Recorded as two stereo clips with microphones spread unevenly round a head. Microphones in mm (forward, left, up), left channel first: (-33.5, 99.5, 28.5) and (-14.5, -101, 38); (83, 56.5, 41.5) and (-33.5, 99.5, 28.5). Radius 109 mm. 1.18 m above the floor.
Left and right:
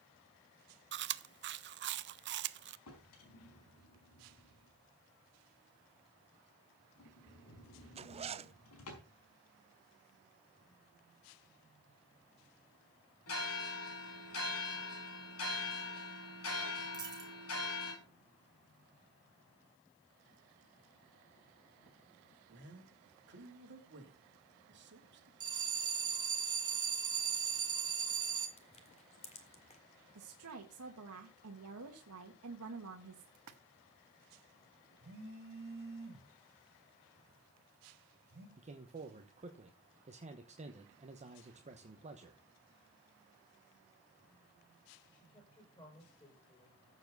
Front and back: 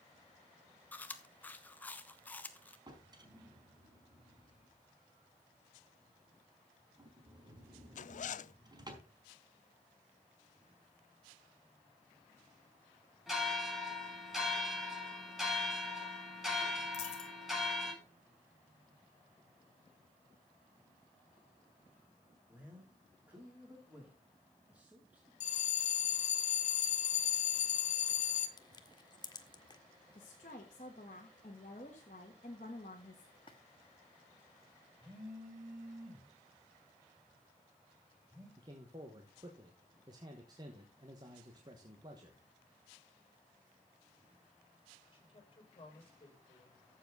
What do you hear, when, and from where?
0.9 s chewing: 105° right, 0.6 m
2.9 s a drawer: 100° left, 5 m
8.0 s a zipper: 25° right, 0.5 m
13.3 s a bell: 70° left, 9 m
16.9 s a dropped coin: 15° right, 1.9 m
22.5 s a man speaking: 120° right, 3 m
25.4 s a bell: 15° right, 1.9 m
28.6 s crushing: 35° left, 1.7 m
30.1 s a woman speaking: 75° right, 1.5 m
33.4 s a splash: 85° right, 1.2 m
35.0 s a phone buzzing: 125° right, 5 m
38.6 s a man speaking: 140° right, 1.3 m
45.1 s a woman speaking: 30° left, 7 m